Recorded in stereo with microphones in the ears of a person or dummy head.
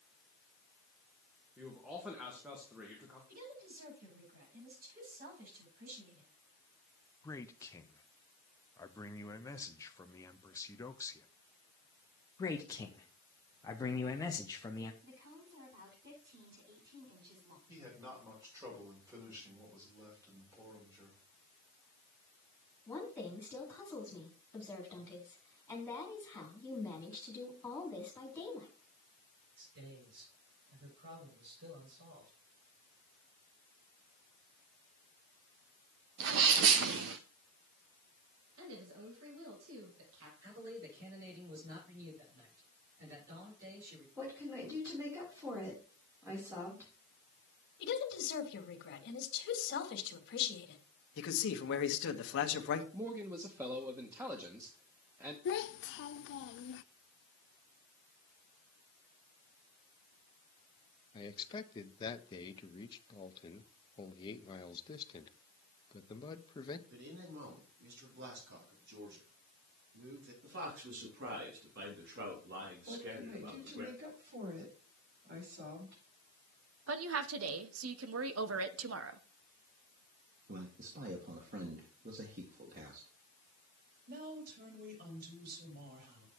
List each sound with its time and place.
1.6 s a man speaking: 5° right (ahead or behind), 2.5 m
3.3 s a woman speaking: 50° right (ahead or behind), 8.5 m
7.2 s a man speaking: 20° left (ahead or behind), 0.9 m
12.4 s a man speaking: 20° left (ahead or behind), 0.9 m
15.0 s a woman speaking: 55° right (ahead or behind), 9 m
17.7 s a man speaking: 15° right (ahead or behind), 6 m
22.9 s a woman speaking: 15° left (ahead or behind), 4 m
29.6 s a man speaking: 65° right (ahead or behind), 7 m
36.2 s a sneeze: 60° right (ahead or behind), 0.7 m
38.6 s a woman speaking: 80° right, 2.5 m
40.4 s a man speaking: 50° right (ahead or behind), 6.5 m
44.2 s a woman speaking: 10° right (ahead or behind), 5.5 m
47.8 s a woman speaking: 55° left (ahead or behind), 2 m
51.2 s a man speaking: 70° left (ahead or behind), 1.4 m
52.9 s a man speaking: 15° right (ahead or behind), 1.2 m
55.5 s a child speaking: 65° left (ahead or behind), 0.7 m
61.1 s a man speaking: 25° left (ahead or behind), 0.9 m
66.9 s a man speaking: 65° right (ahead or behind), 4 m
70.4 s a man speaking: 65° right (ahead or behind), 3.5 m
72.9 s a woman speaking: 55° right (ahead or behind), 4.5 m
76.9 s a woman speaking: 80° right, 1.0 m
80.5 s a man speaking: 50° right (ahead or behind), 1.7 m
84.1 s a woman speaking: 55° right (ahead or behind), 3 m